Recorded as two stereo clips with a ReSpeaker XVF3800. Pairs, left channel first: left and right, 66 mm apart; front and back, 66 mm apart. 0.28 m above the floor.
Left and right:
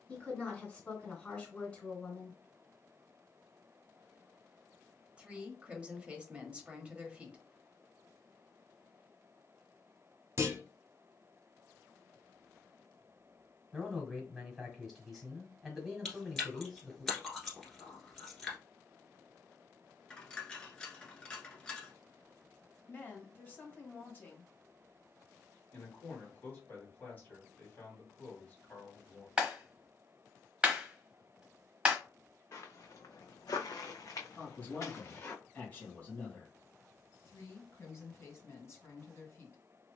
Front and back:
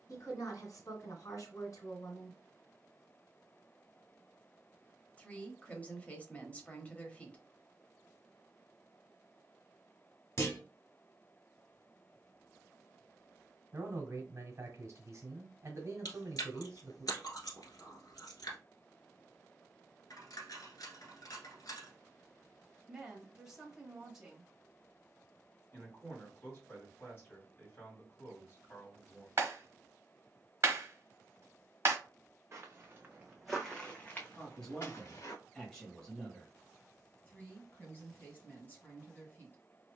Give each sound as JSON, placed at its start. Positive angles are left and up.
{"t": 0.1, "sound": "a woman speaking", "azimuth_deg": 20, "distance_m": 2.0}
{"t": 5.2, "sound": "a woman speaking", "azimuth_deg": -40, "distance_m": 1.0}
{"t": 10.4, "sound": "a clunk", "azimuth_deg": -45, "distance_m": 1.3}
{"t": 13.7, "sound": "a man speaking", "azimuth_deg": 180, "distance_m": 1.6}
{"t": 16.1, "sound": "chewing", "azimuth_deg": 10, "distance_m": 1.4}
{"t": 20.1, "sound": "a dropped coin", "azimuth_deg": 15, "distance_m": 1.0}
{"t": 22.9, "sound": "a woman speaking", "azimuth_deg": 100, "distance_m": 1.4}
{"t": 25.7, "sound": "a man speaking", "azimuth_deg": 40, "distance_m": 2.0}
{"t": 29.4, "sound": "a clap", "azimuth_deg": -160, "distance_m": 0.9}
{"t": 32.5, "sound": "footsteps", "azimuth_deg": 130, "distance_m": 1.3}
{"t": 34.4, "sound": "a man speaking", "azimuth_deg": 70, "distance_m": 1.6}
{"t": 37.2, "sound": "a woman speaking", "azimuth_deg": 55, "distance_m": 1.9}